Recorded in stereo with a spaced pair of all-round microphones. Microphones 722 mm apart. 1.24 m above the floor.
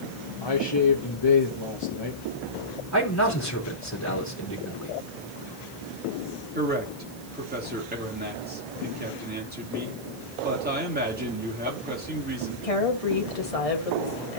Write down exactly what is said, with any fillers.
I shaved and bathed last night. I'm not a serpent, said Alice indignantly. Correct, Professor Aronnax, the captain answered me. But I imagine you have pressing reasons. Kara breathed a sigh of relief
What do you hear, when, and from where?
0.4 s a man speaking: 35° left (ahead or behind), 1.1 m
2.9 s a man speaking: 20° left (ahead or behind), 4 m
6.5 s a man speaking: 10° right (ahead or behind), 3.5 m
12.6 s a woman speaking: 50° left (ahead or behind), 1.8 m